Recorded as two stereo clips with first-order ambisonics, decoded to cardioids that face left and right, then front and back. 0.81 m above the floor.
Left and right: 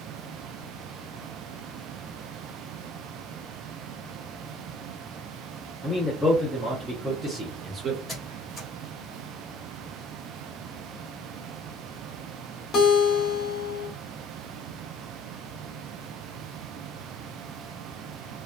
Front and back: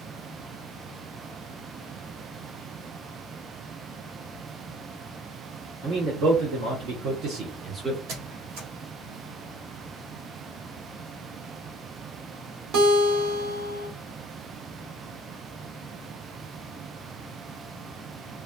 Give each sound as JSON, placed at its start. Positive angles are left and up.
{"t": 5.8, "sound": "a man speaking", "azimuth_deg": 170, "distance_m": 1.3}
{"t": 8.1, "sound": "a squeak", "azimuth_deg": 170, "distance_m": 1.6}
{"t": 12.7, "sound": "a guitar", "azimuth_deg": 145, "distance_m": 0.8}